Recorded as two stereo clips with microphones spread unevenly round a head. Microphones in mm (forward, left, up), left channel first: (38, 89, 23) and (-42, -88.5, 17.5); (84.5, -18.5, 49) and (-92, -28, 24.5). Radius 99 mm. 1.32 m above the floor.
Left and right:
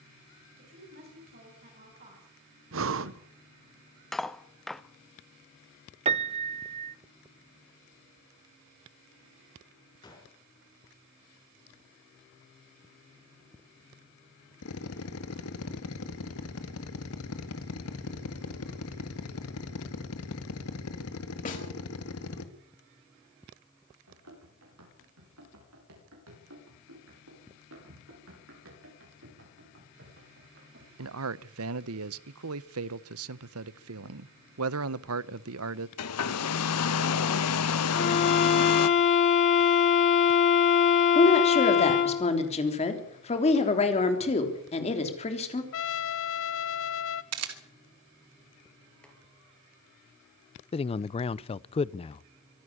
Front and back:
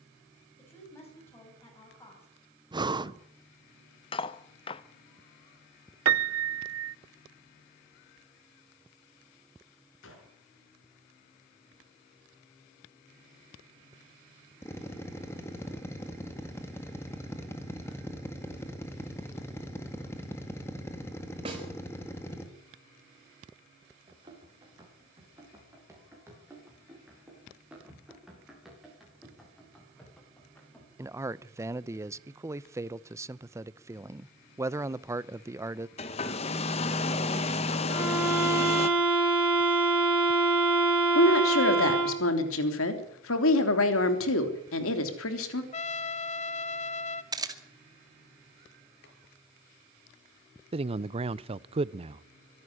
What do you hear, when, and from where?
0.6 s a woman speaking: 75° right, 7.5 m
2.7 s breathing: 115° right, 1.0 m
4.1 s cutlery clinking: 20° right, 0.7 m
6.0 s a piano: 175° right, 0.5 m
10.0 s a gunshot: 5° right, 4 m
14.6 s a drill: 80° left, 1.7 m
21.4 s a snare drum: 120° left, 5.5 m
24.1 s running footsteps: 115° right, 8 m; by 30.9 s 80° right, 11.5 m
31.0 s a man speaking: 100° right, 0.6 m
36.0 s a hair dryer: 65° left, 1.3 m
37.9 s a violin: 100° left, 7 m
41.1 s a woman speaking: 5° left, 3.5 m
45.7 s a trumpet: 60° left, 1.1 m
47.3 s a camera shutter: 105° right, 2 m
49.0 s boiling: 20° right, 4.5 m
50.7 s a man speaking: 125° left, 0.6 m